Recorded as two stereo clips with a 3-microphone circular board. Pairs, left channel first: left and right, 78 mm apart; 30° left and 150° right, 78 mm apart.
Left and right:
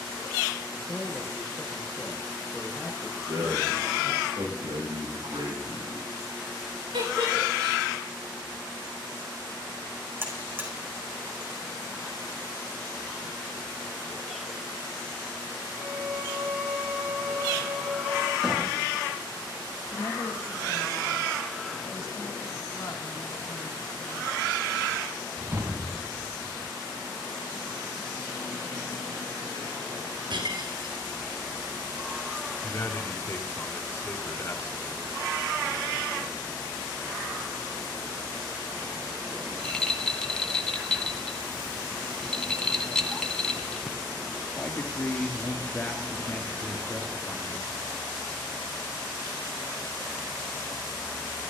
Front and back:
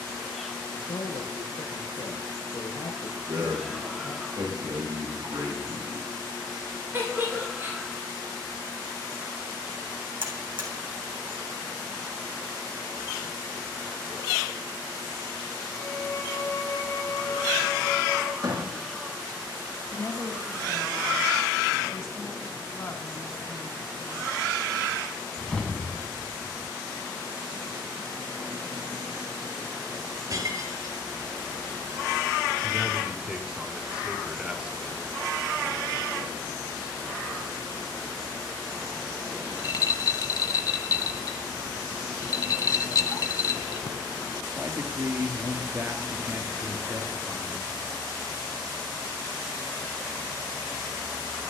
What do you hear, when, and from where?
0.7 s a man speaking: 15° left, 6 m
3.3 s a man speaking: 115° right, 8.5 m
6.9 s a giggle: 90° right, 7 m
10.2 s a buzzer: 155° right, 4.5 m
15.7 s a violin: 25° right, 8.5 m
18.4 s a door slam: 175° right, 7.5 m
19.9 s a woman speaking: 70° left, 2 m
25.4 s a whoosh: 50° right, 1.1 m
30.3 s breaking glass: 105° right, 2.5 m
32.6 s a man speaking: 140° left, 2.5 m
39.6 s a rattle: 10° left, 1.0 m
44.5 s a man speaking: 160° left, 3 m